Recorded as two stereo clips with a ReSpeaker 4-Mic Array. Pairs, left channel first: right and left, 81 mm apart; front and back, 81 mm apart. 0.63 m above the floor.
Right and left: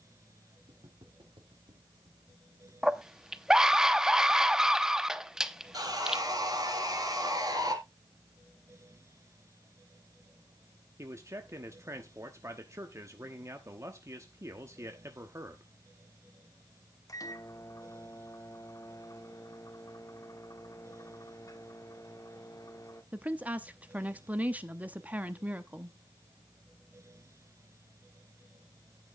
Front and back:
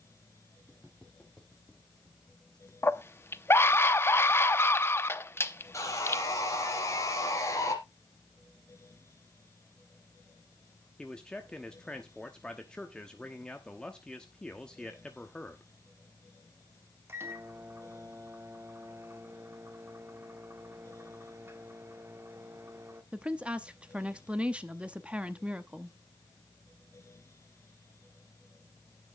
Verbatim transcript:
He was checked in his transports by the churches, ringing out the lustiest peals he had ever heard. The prince asked for an explanation of this apparent miracle.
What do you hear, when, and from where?
0.7 s footsteps: 95° left, 4 m; by 2.7 s 75° left, 2 m
2.8 s a scream: 15° left, 0.7 m
5.7 s sawing: 50° left, 2.5 m
11.0 s a man speaking: 75° left, 1.0 m
17.1 s a microwave: 125° right, 1.2 m
23.1 s a woman speaking: 130° left, 0.8 m